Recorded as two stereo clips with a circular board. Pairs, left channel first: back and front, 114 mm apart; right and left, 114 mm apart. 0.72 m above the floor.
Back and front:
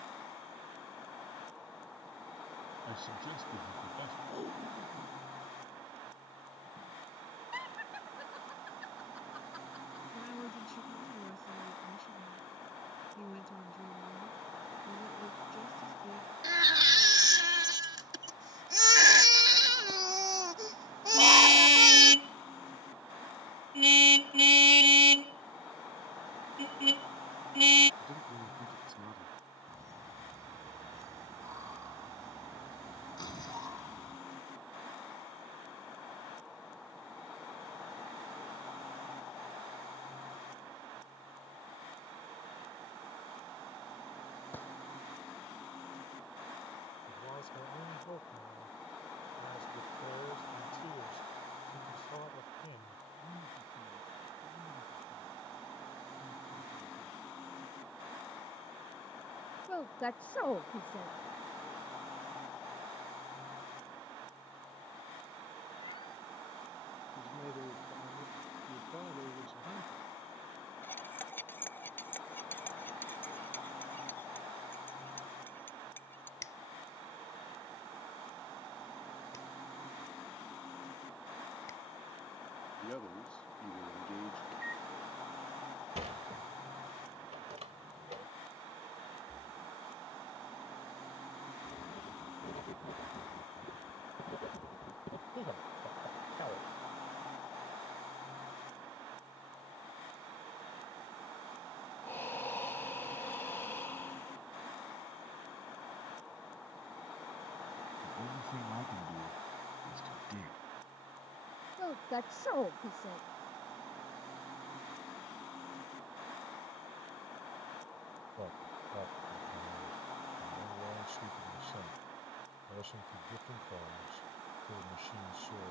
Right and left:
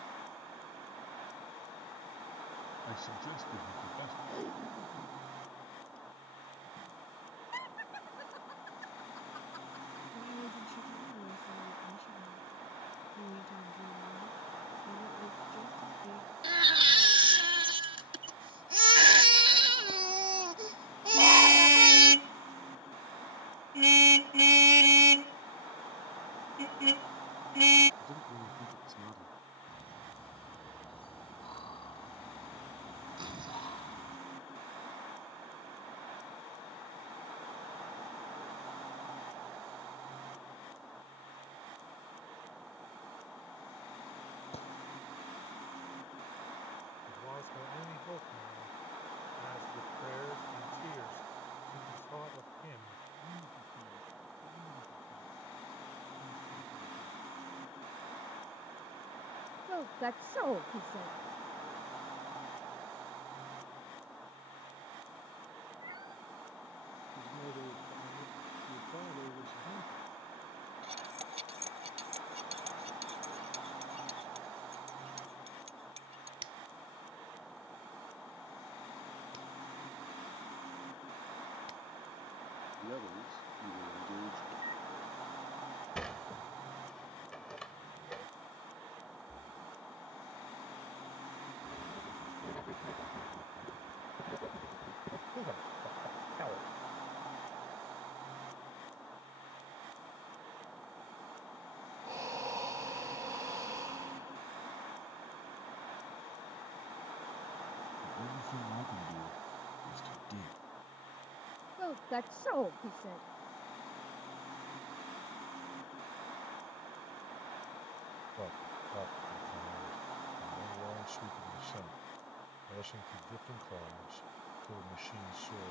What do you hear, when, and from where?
2.9 s a man speaking: 40° right
4.2 s tape being pulled: 10° right
7.5 s laughter: 60° right
10.1 s a woman speaking: 95° right
16.4 s a baby crying: 50° left
21.1 s a car horn: 30° left
28.0 s a man speaking: 40° left
29.7 s laughter: 60° right
33.2 s tearing paper: 130° left
44.5 s a gunshot: 105° right
47.1 s a man speaking: 160° right
53.2 s a man speaking: 100° left
59.7 s a woman speaking: 125° left
65.8 s a cat meowing: 140° left
67.2 s a man speaking: 85° right
70.8 s cutlery clinking: 110° left
76.4 s a finger snap: 120° left
82.8 s a man speaking: 105° left
84.5 s a microwave: 85° right
86.0 s a sliding door: 5° right
89.3 s a splash: 80° left
91.7 s writing: 170° right
95.3 s a man speaking: 145° left
102.0 s breathing: 125° left
108.0 s a man speaking: 75° right
111.8 s a woman speaking: 160° right
118.4 s a man speaking: 5° right